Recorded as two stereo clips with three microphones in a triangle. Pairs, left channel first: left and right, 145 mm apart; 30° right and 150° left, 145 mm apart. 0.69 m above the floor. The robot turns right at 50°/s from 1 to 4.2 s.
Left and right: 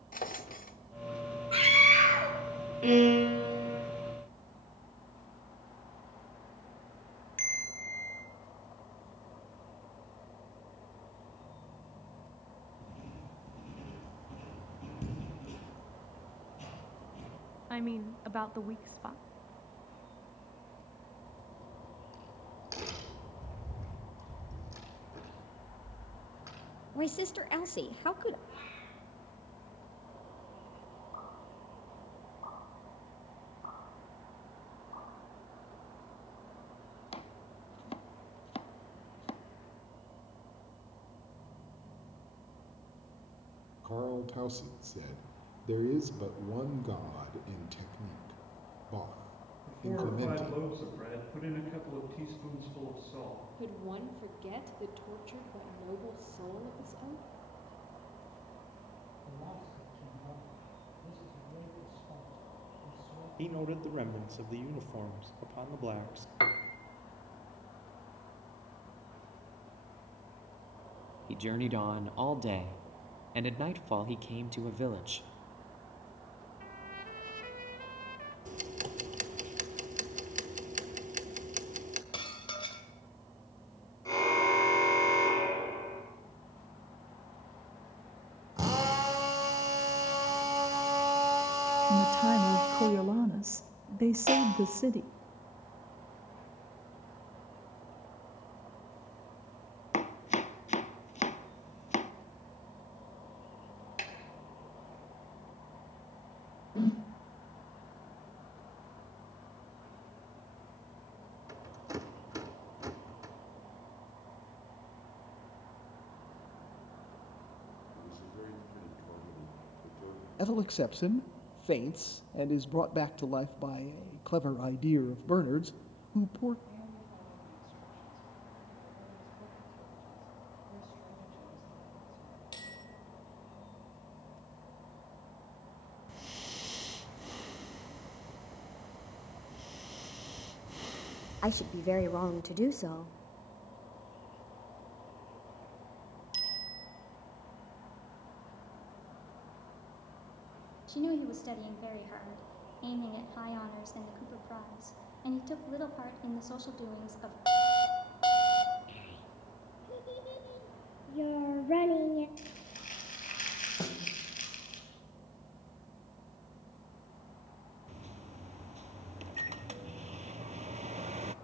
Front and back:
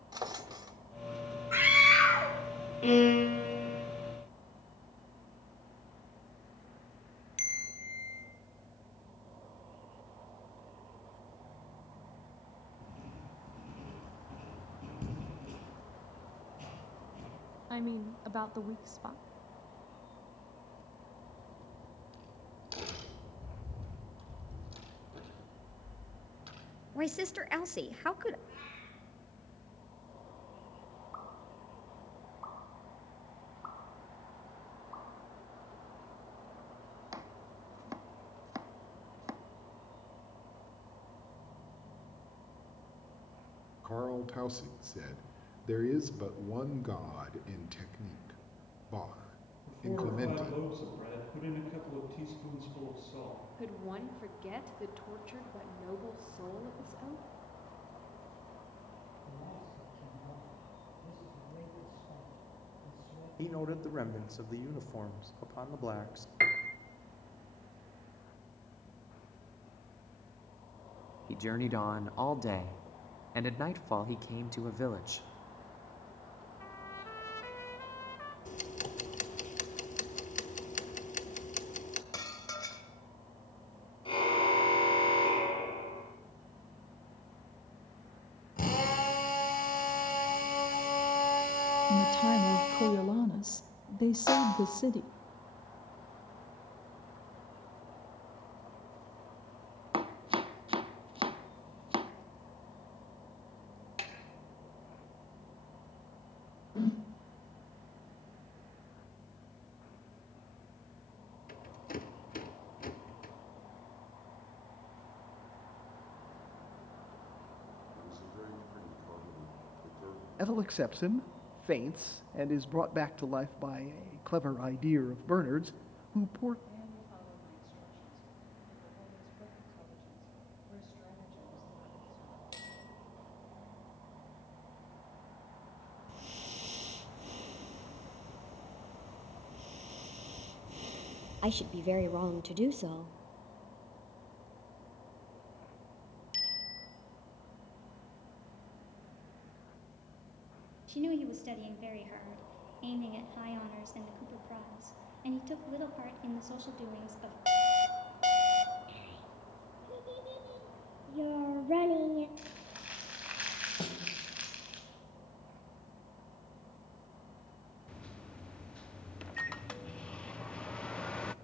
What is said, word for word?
I mean, about the weak spot. Why, Sister Elsie, how could... Karl Tausig said, "There is but one God in technique." Bach. In Four or five loaves of bread, put in a couple of teaspoons full of salt. Could one forget the tortured but noble soul of this oak? He noted the remnants of the uniforms upon the blacks. He journeyed on all day, and at nightfall he came to a village. In the time of Coriolanus, they saved the city. Ethel accepts him, faints, and is brought back to life by a clever idea of Bernard's, who poor... And we follow the instructions of the woman's quick intelligence, where stratagem is the battle's I should be very wrong to do so. She knew he was studying very hard, aiming at high honors and the Cooper Prize, and he took little part in the social doings of... You're running.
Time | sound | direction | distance
0.1 | a drawer | 90° left | 1.2 m
1.5 | a scream | 140° right | 4 m
2.8 | a violin | 70° right | 1.7 m
7.4 | a bell | 15° left | 2.5 m
12.8 | writing | 125° left | 9 m
17.7 | a woman speaking | 160° right | 0.7 m
21.2 | a crack | 160° right | 6 m
26.9 | a woman speaking | 65° left | 0.7 m
28.5 | a cat meowing | 140° left | 8 m
31.1 | a pop | 60° left | 4 m
37.1 | chopping | 95° left | 0.6 m
43.8 | a man speaking | 125° right | 1.8 m
49.7 | a man speaking | 10° left | 9.5 m
53.6 | a woman speaking | 130° right | 1.8 m
59.3 | a man speaking | 30° right | 4.5 m
63.4 | a man speaking | 90° right | 1.5 m
66.4 | a piano | 145° left | 0.7 m
71.3 | a man speaking | 95° right | 0.9 m
76.6 | a trumpet | 100° right | 1.7 m
78.5 | ticking | 60° right | 0.8 m
82.1 | dishes clattering | 35° left | 1.9 m
84.0 | a car horn | 25° left | 5.5 m
88.6 | a drill | 25° right | 3.5 m
91.9 | a woman speaking | 35° right | 0.8 m
94.3 | a snare drum | 95° right | 1.0 m
99.9 | chopping | 110° left | 0.6 m
104.0 | a snare drum | 110° left | 2 m
106.8 | a whoosh | 30° left | 0.6 m
111.5 | a rattle | 25° right | 1.1 m
118.0 | a man speaking | 90° left | 2 m
120.4 | a man speaking | 75° left | 0.6 m
126.7 | a woman speaking | 115° right | 4 m
132.5 | a bell | 30° left | 1.9 m
136.1 | breathing | straight behind | 0.9 m
141.4 | a woman speaking | 150° left | 0.6 m
146.3 | a bicycle bell | 25° right | 4.5 m
150.9 | a woman speaking | 145° left | 1.9 m
157.5 | an alarm | 140° left | 1.0 m
158.9 | a child speaking | 115° left | 0.8 m
162.4 | crumpling | 70° left | 4 m
163.8 | a snare drum | 25° left | 2.5 m
167.9 | a microwave | 110° right | 0.6 m